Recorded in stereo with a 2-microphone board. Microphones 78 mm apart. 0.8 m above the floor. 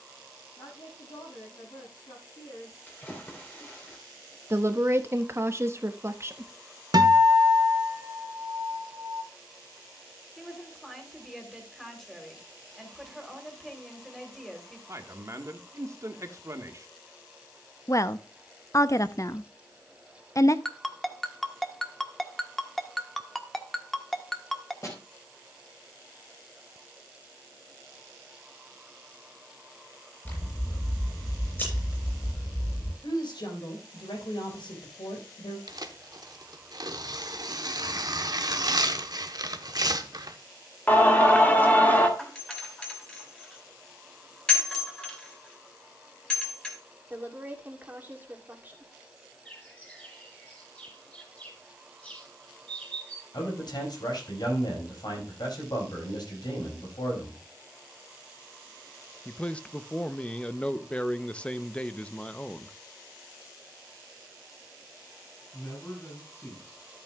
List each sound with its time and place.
0.6 s a woman speaking: 80° left, 8 m
2.9 s a splash: 20° left (ahead or behind), 3.5 m
4.5 s a woman speaking: 35° right (ahead or behind), 1.1 m
6.9 s a guitar: 60° right (ahead or behind), 1.3 m
10.4 s a woman speaking: centre (ahead or behind), 3.5 m
14.9 s a man speaking: 40° right (ahead or behind), 1.4 m
17.9 s a woman speaking: 40° left (ahead or behind), 0.6 m
20.6 s a ringtone: centre (ahead or behind), 1.2 m
24.8 s a snare drum: 40° left (ahead or behind), 4.5 m
30.2 s scissors: 30° left (ahead or behind), 7 m
33.0 s a woman speaking: 70° left (ahead or behind), 4 m
35.7 s tearing paper: 55° right (ahead or behind), 1.1 m
40.9 s singing: 20° left (ahead or behind), 1.8 m
42.2 s a doorbell: 10° left (ahead or behind), 4.5 m
47.1 s a woman speaking: 25° right (ahead or behind), 2.5 m
49.5 s a bird: 15° left (ahead or behind), 5.5 m
53.3 s a man speaking: 65° left (ahead or behind), 5 m
59.2 s a man speaking: 15° left (ahead or behind), 0.6 m
65.5 s a man speaking: 25° left (ahead or behind), 7 m